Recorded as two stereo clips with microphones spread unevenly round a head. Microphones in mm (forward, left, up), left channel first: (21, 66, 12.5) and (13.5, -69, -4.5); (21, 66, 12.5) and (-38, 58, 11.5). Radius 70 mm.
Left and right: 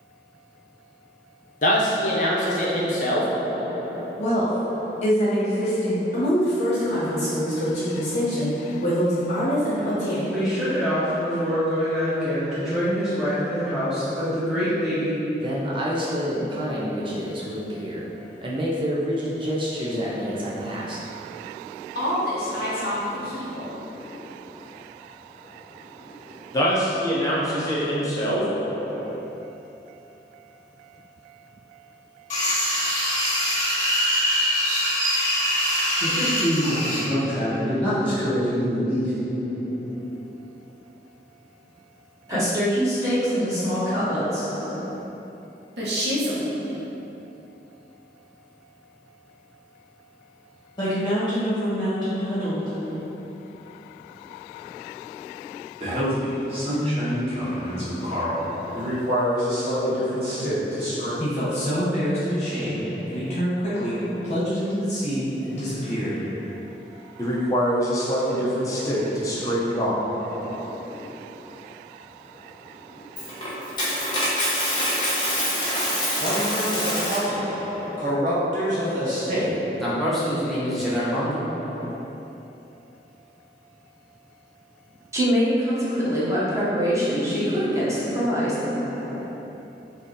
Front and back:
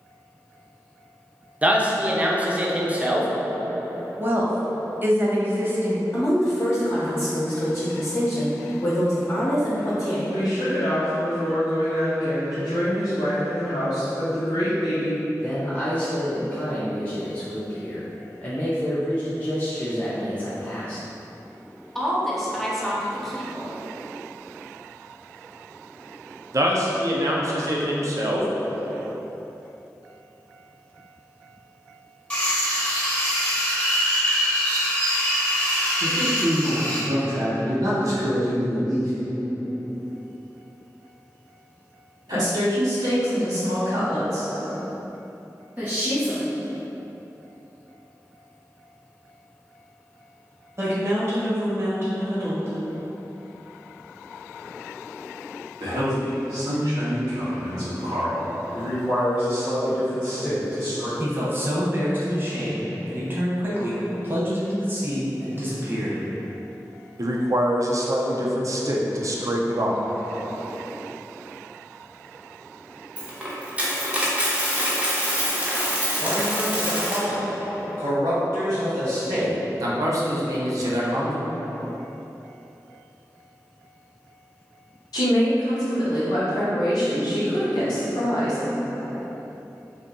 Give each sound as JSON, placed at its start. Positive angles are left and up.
{"t": 1.6, "sound": "a man speaking", "azimuth_deg": 125, "distance_m": 0.7}
{"t": 4.2, "sound": "a woman speaking", "azimuth_deg": 135, "distance_m": 0.9}
{"t": 6.1, "sound": "a woman speaking", "azimuth_deg": 55, "distance_m": 0.8}
{"t": 10.3, "sound": "a woman speaking", "azimuth_deg": -10, "distance_m": 0.7}
{"t": 15.4, "sound": "a man speaking", "azimuth_deg": -55, "distance_m": 0.5}
{"t": 21.9, "sound": "a woman speaking", "azimuth_deg": 95, "distance_m": 0.9}
{"t": 26.5, "sound": "a man speaking", "azimuth_deg": 160, "distance_m": 0.5}
{"t": 32.3, "sound": "cutlery clinking", "azimuth_deg": 75, "distance_m": 1.2}
{"t": 36.0, "sound": "a man speaking", "azimuth_deg": 170, "distance_m": 1.3}
{"t": 42.3, "sound": "a woman speaking", "azimuth_deg": -165, "distance_m": 1.2}
{"t": 45.8, "sound": "a woman speaking", "azimuth_deg": -90, "distance_m": 0.9}
{"t": 50.8, "sound": "a woman speaking", "azimuth_deg": 150, "distance_m": 0.9}
{"t": 55.8, "sound": "a man speaking", "azimuth_deg": -150, "distance_m": 1.0}
{"t": 58.8, "sound": "a man speaking", "azimuth_deg": -85, "distance_m": 1.5}
{"t": 61.2, "sound": "a man speaking", "azimuth_deg": 135, "distance_m": 0.9}
{"t": 67.2, "sound": "a man speaking", "azimuth_deg": 155, "distance_m": 0.5}
{"t": 73.2, "sound": "a dropped coin", "azimuth_deg": 125, "distance_m": 0.8}
{"t": 76.2, "sound": "a man speaking", "azimuth_deg": -135, "distance_m": 1.3}
{"t": 79.8, "sound": "a man speaking", "azimuth_deg": 175, "distance_m": 0.6}
{"t": 85.1, "sound": "a woman speaking", "azimuth_deg": -25, "distance_m": 0.9}